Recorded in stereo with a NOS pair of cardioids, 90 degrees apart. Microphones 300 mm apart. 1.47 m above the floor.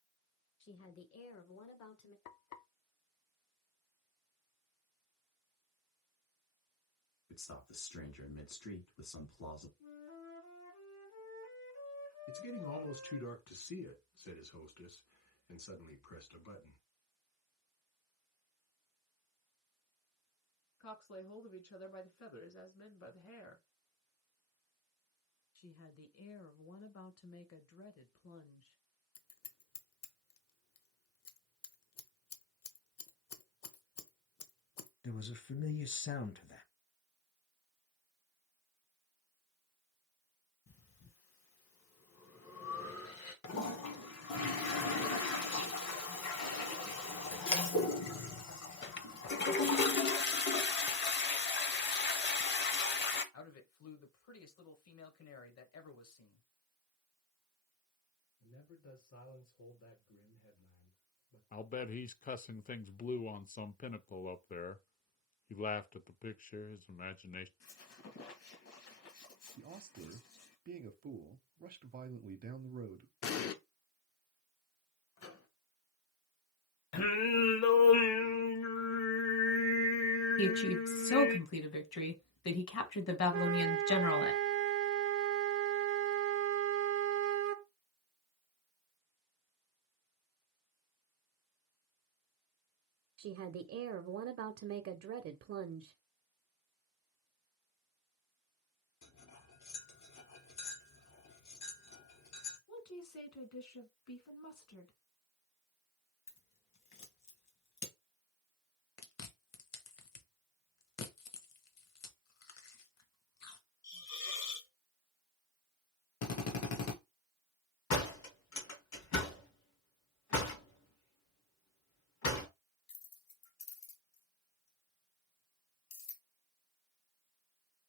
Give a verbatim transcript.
She had the air of one about to... It stopped the stranger in mid-street with some plausible... It's getting almost too dark to see it, said his hostess, and suddenly pressed a button. Cocks lay hold of each other by the feathers as men by the hair. She had the air of one about to make a dreaded plunge. There was a familiar sound to that. Out of it flew the prettiest little female canary that ever was seen. Never does silence hold that grim headland. But I'll bet he's cussing things blue on some pinnacle up there. He laughed at the picture, his imagination. The ostler, being a fool, rushed violently down the road. He achieved so complete a victory that he captured the Babylonian general. She had the air of one about to make a dreaded plunge. What do you say to a dish of beef and mustard?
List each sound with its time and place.
0.6 s a woman speaking: 45° left, 0.8 m; by 2.1 s 80° left, 1.4 m
2.2 s frying: 70° left, 0.7 m
7.3 s a man speaking: 70° left, 2.5 m
9.8 s a flute: 60° left, 1.7 m
12.3 s a man speaking: 70° left, 2 m
20.8 s a woman speaking: 70° left, 2 m
25.6 s a woman speaking: 60° left, 1.1 m
29.1 s scissors: 55° left, 0.8 m
35.0 s a man speaking: 40° left, 0.9 m
40.7 s breathing: 70° left, 1.8 m
43.4 s a toilet flushing: 60° left, 1.5 m
48.8 s a toilet flushing: 40° left, 0.8 m
53.3 s a man speaking: 60° left, 1.2 m
58.4 s a man speaking: 70° left, 2.5 m
61.5 s a man speaking: 30° left, 0.5 m
67.6 s a squeak: 60° left, 1.4 m
69.6 s a man speaking: 30° right, 0.6 m
73.2 s an explosion: 55° left, 0.6 m
75.2 s a microwave: 50° left, 1.1 m
76.9 s singing: 65° left, 1.3 m
80.4 s a woman speaking: 65° left, 1.7 m
83.3 s a flute: 50° right, 0.7 m
93.2 s a woman speaking: 55° right, 0.7 m
99.0 s cutlery clinking: 65° left, 2.5 m
102.7 s a woman speaking: 70° left, 2 m
106.3 s scissors: 70° left, 1.8 m
109.0 s chewing: 60° left, 1.2 m
113.8 s a hiss: 65° left, 1.5 m
116.2 s a drill: 60° left, 1.3 m
117.9 s a door slam: 70° left, 2 m
122.9 s keys jangling: 65° left, 1.4 m